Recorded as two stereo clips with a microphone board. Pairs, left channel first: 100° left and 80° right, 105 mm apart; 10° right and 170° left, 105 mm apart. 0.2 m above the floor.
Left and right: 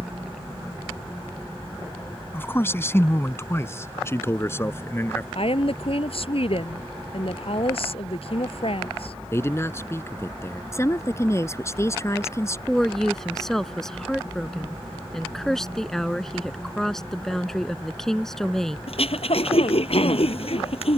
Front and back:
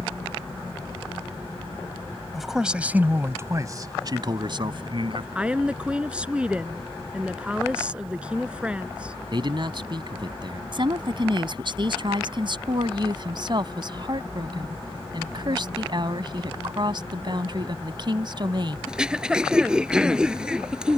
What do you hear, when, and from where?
2.3 s a man speaking: 80° left; by 5.2 s 160° left
5.3 s a woman speaking: 90° left
9.3 s a man speaking: 155° left
10.7 s a woman speaking: 155° left
12.7 s a woman speaking: 175° right
18.9 s throat clearing: 90° left